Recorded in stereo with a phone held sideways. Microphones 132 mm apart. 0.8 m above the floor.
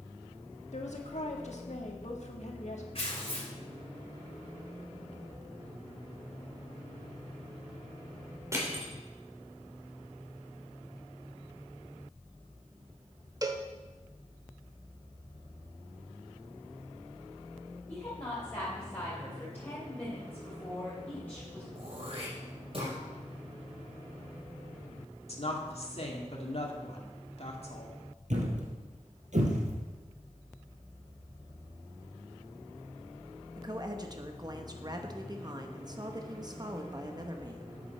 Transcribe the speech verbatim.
There was a cry of dismay, both from Henrietta. He had not sat beside her for ten minutes before each was... It's not the same, but another one, that's all. The coadjutor glanced rapidly behind and saw that he was followed by another man.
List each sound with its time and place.
0.7 s a woman speaking: 65° left (ahead or behind), 1.7 m
3.0 s tearing paper: 50° left (ahead or behind), 2.5 m
8.5 s crushing: 25° right (ahead or behind), 3 m
13.4 s a cowbell: 30° right (ahead or behind), 1.1 m
17.9 s a woman speaking: 15° left (ahead or behind), 3 m
21.8 s throat clearing: 45° right (ahead or behind), 6 m
25.3 s a woman speaking: 50° left (ahead or behind), 2 m
28.3 s a thud: 70° right (ahead or behind), 2 m
33.6 s a woman speaking: 30° right (ahead or behind), 0.9 m